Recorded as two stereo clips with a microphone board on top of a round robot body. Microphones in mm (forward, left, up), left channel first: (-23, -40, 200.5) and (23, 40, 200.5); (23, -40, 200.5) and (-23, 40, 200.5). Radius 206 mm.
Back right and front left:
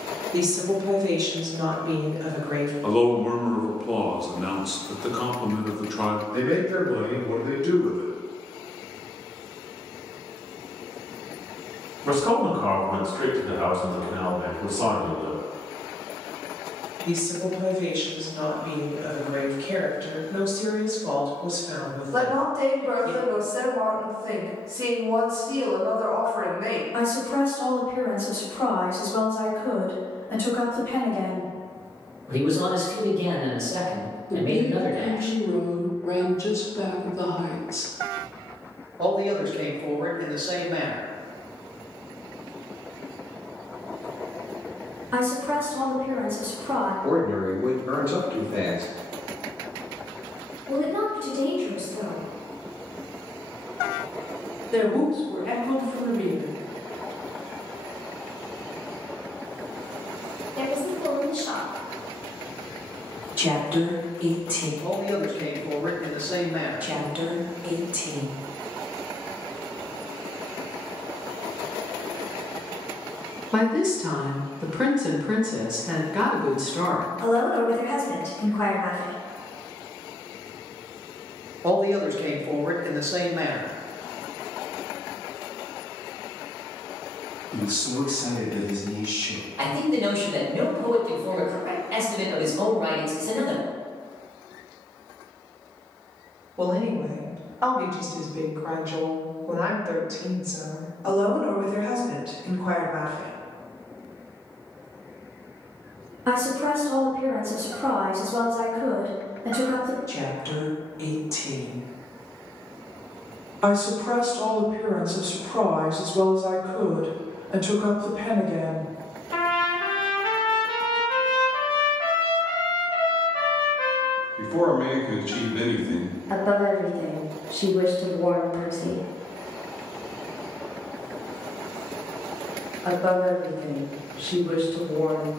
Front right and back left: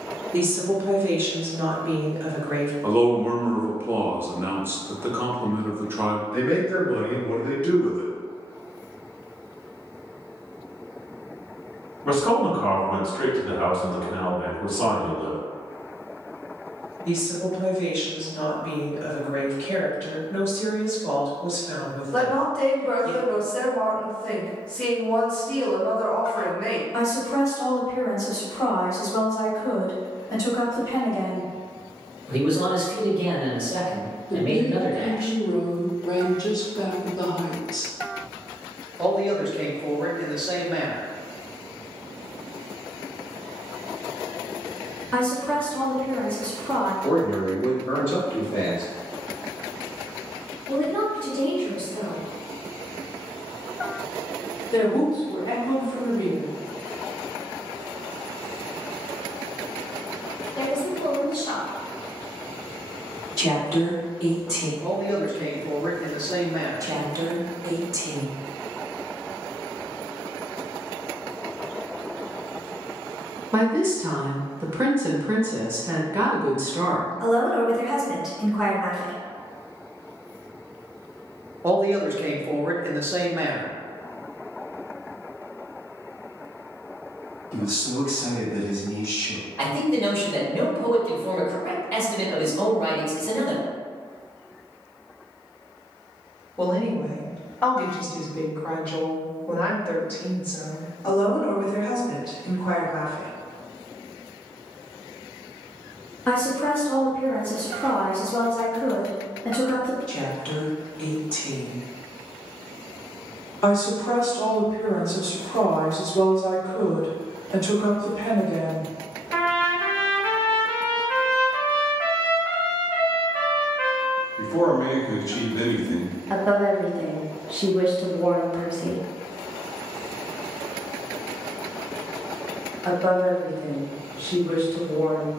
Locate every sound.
0.3 s a woman speaking: 65° left, 1.0 m
2.8 s a man speaking: 145° left, 0.8 m
6.3 s a man speaking: 15° left, 1.8 m
12.1 s a man speaking: 15° left, 2.0 m
17.0 s a woman speaking: straight ahead, 1.9 m
22.1 s a woman speaking: 15° left, 1.5 m
26.9 s a woman speaking: 70° right, 1.5 m
32.3 s a man speaking: 60° left, 1.5 m
34.3 s a woman speaking: 75° right, 1.0 m
39.0 s a man speaking: 40° left, 1.2 m
45.1 s a woman speaking: 10° left, 1.1 m
47.0 s a man speaking: 10° right, 1.8 m
50.7 s a woman speaking: 10° left, 1.4 m
54.7 s a woman speaking: 40° right, 1.3 m
60.6 s a woman speaking: 45° right, 1.1 m
63.4 s a woman speaking: 10° right, 1.7 m
64.8 s a man speaking: 50° right, 1.9 m
66.8 s a woman speaking: 120° left, 1.0 m
73.5 s a woman speaking: 125° left, 0.9 m
77.2 s a woman speaking: 150° right, 1.4 m
81.6 s a man speaking: 85° left, 0.8 m
87.5 s a man speaking: 10° right, 2.0 m
89.6 s a man speaking: straight ahead, 1.9 m
96.6 s a woman speaking: 5° left, 1.7 m
101.0 s a woman speaking: 20° right, 1.6 m
106.3 s a woman speaking: 5° left, 0.9 m
110.1 s a woman speaking: 125° right, 1.5 m
113.6 s a woman speaking: 15° right, 1.8 m
119.3 s a trumpet: 135° right, 0.8 m
124.4 s a man speaking: 50° right, 1.0 m
126.3 s a woman speaking: 165° right, 1.0 m
132.8 s a woman speaking: 100° left, 1.3 m